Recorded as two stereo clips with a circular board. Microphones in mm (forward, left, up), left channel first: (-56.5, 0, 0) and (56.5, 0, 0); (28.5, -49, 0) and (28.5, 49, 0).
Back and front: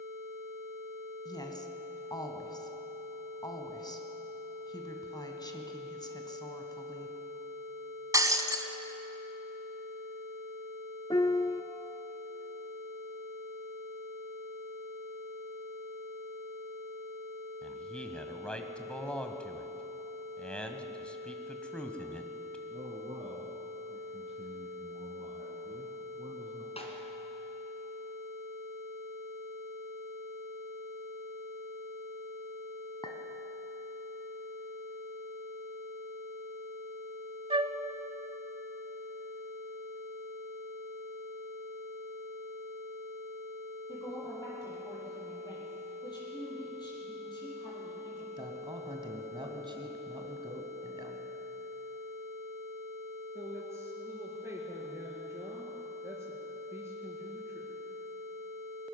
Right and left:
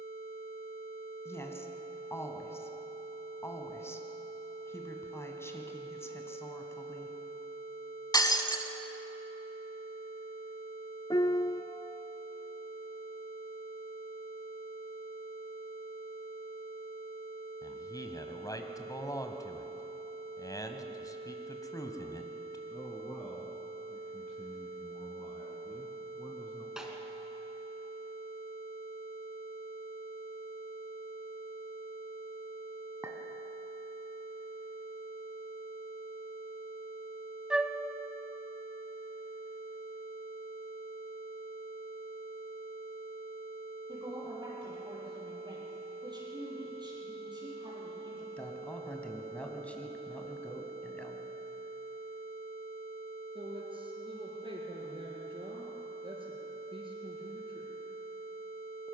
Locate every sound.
1.2 s a woman speaking: 145° right, 2 m
8.1 s breaking glass: 50° right, 1.3 m
11.1 s a piano: 130° right, 0.7 m
17.6 s a man speaking: 105° right, 1.7 m
22.7 s a man speaking: 10° right, 2.5 m
26.8 s a snare drum: 175° left, 2.5 m
33.0 s a clink: 145° left, 1.6 m
37.5 s a flute: 10° left, 0.8 m
43.9 s a woman speaking: 130° left, 8 m
48.4 s a man speaking: 20° right, 2 m
53.4 s a woman speaking: 65° left, 5 m